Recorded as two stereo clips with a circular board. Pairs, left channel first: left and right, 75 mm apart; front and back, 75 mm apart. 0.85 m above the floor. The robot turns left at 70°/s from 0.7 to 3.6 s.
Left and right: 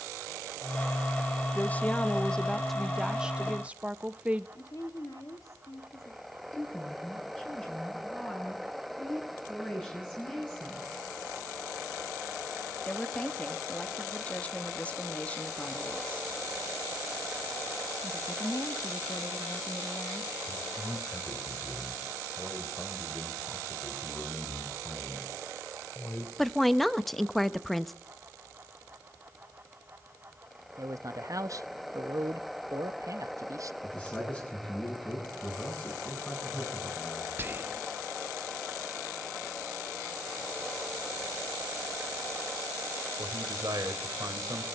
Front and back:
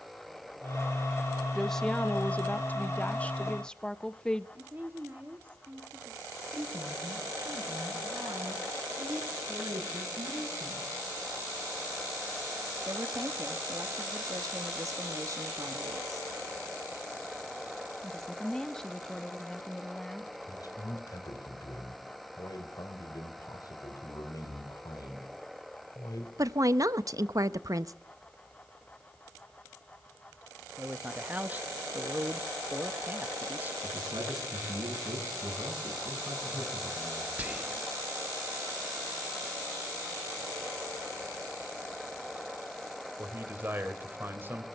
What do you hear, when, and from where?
1.6 s a woman speaking: 85° left, 0.8 m; by 4.5 s 60° right, 0.8 m
4.5 s a woman speaking: 120° left, 2 m
6.5 s a woman speaking: 160° left, 9 m
12.8 s a woman speaking: 160° left, 1.5 m
18.0 s a woman speaking: 80° left, 1.4 m
20.5 s a man speaking: 30° left, 3.5 m
26.4 s a woman speaking: straight behind, 0.7 m
30.8 s a man speaking: 115° right, 0.8 m
33.8 s a man speaking: 160° left, 10 m
37.4 s whispering: 125° right, 0.7 m
43.2 s a man speaking: 120° right, 3 m